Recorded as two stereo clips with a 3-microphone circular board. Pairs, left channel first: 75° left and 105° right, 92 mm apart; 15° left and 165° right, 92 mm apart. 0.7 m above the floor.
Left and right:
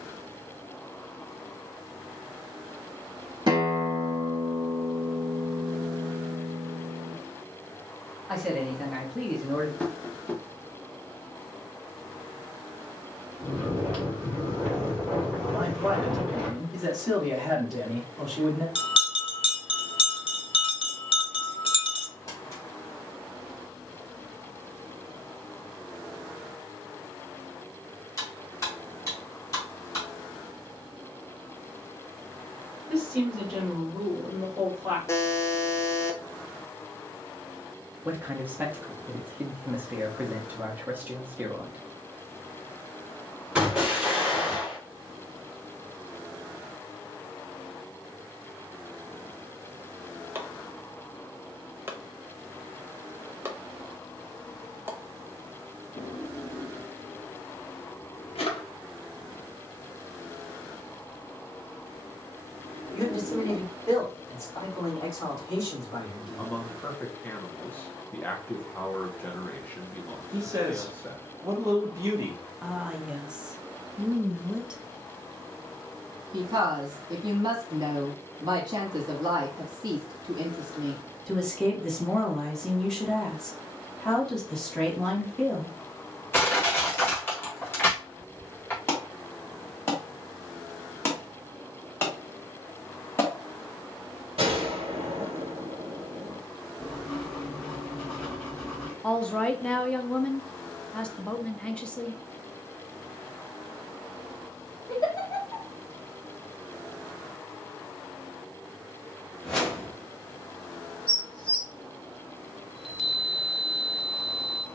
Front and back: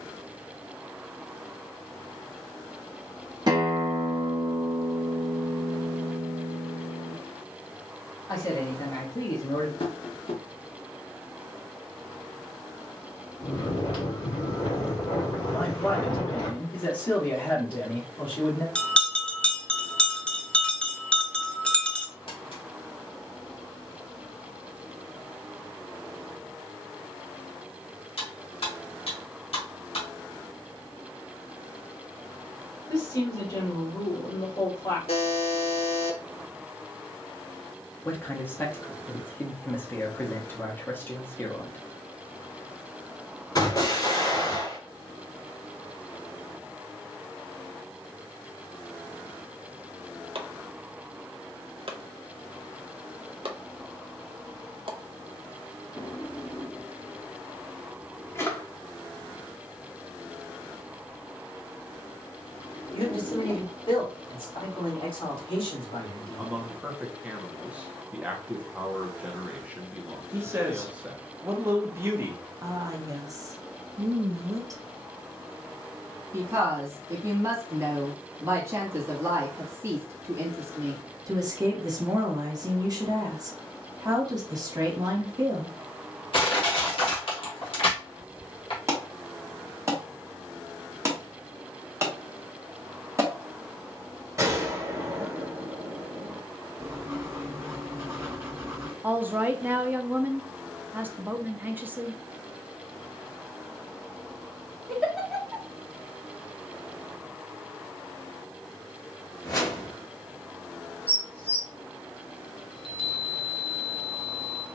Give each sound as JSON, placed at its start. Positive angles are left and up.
{"t": 3.5, "sound": "a guitar", "azimuth_deg": -130, "distance_m": 1.4}
{"t": 8.3, "sound": "a man speaking", "azimuth_deg": -15, "distance_m": 1.1}
{"t": 9.8, "sound": "tapping", "azimuth_deg": -5, "distance_m": 0.8}
{"t": 13.4, "sound": "snoring", "azimuth_deg": -5, "distance_m": 2.0}
{"t": 15.5, "sound": "a man speaking", "azimuth_deg": -15, "distance_m": 1.7}
{"t": 18.8, "sound": "a bell", "azimuth_deg": 95, "distance_m": 0.5}
{"t": 22.3, "sound": "crumpling", "azimuth_deg": 25, "distance_m": 1.6}
{"t": 28.2, "sound": "cutlery clinking", "azimuth_deg": 15, "distance_m": 2.0}
{"t": 32.9, "sound": "a woman speaking", "azimuth_deg": -20, "distance_m": 2.0}
{"t": 35.1, "sound": "a buzzer", "azimuth_deg": 10, "distance_m": 0.7}
{"t": 38.0, "sound": "a man speaking", "azimuth_deg": -45, "distance_m": 0.9}
{"t": 43.5, "sound": "an explosion", "azimuth_deg": -25, "distance_m": 2.5}
{"t": 50.4, "sound": "chopping", "azimuth_deg": -165, "distance_m": 0.7}
{"t": 56.0, "sound": "a drawer", "azimuth_deg": 80, "distance_m": 1.0}
{"t": 62.9, "sound": "a man speaking", "azimuth_deg": 20, "distance_m": 2.5}
{"t": 66.4, "sound": "a man speaking", "azimuth_deg": 130, "distance_m": 0.9}
{"t": 70.3, "sound": "a man speaking", "azimuth_deg": -130, "distance_m": 0.9}
{"t": 72.6, "sound": "a woman speaking", "azimuth_deg": 180, "distance_m": 0.7}
{"t": 76.3, "sound": "a woman speaking", "azimuth_deg": -115, "distance_m": 1.4}
{"t": 81.3, "sound": "a woman speaking", "azimuth_deg": 160, "distance_m": 1.4}
{"t": 86.3, "sound": "crushing", "azimuth_deg": 10, "distance_m": 1.6}
{"t": 88.9, "sound": "an alarm", "azimuth_deg": 135, "distance_m": 0.9}
{"t": 94.4, "sound": "a gunshot", "azimuth_deg": -110, "distance_m": 0.9}
{"t": 96.8, "sound": "writing", "azimuth_deg": 150, "distance_m": 1.4}
{"t": 99.0, "sound": "a woman speaking", "azimuth_deg": 145, "distance_m": 0.5}
{"t": 104.9, "sound": "a giggle", "azimuth_deg": 110, "distance_m": 1.1}
{"t": 109.4, "sound": "a whoosh", "azimuth_deg": -5, "distance_m": 1.3}
{"t": 111.1, "sound": "dishes clattering", "azimuth_deg": 40, "distance_m": 1.2}
{"t": 112.8, "sound": "a chime", "azimuth_deg": 165, "distance_m": 0.8}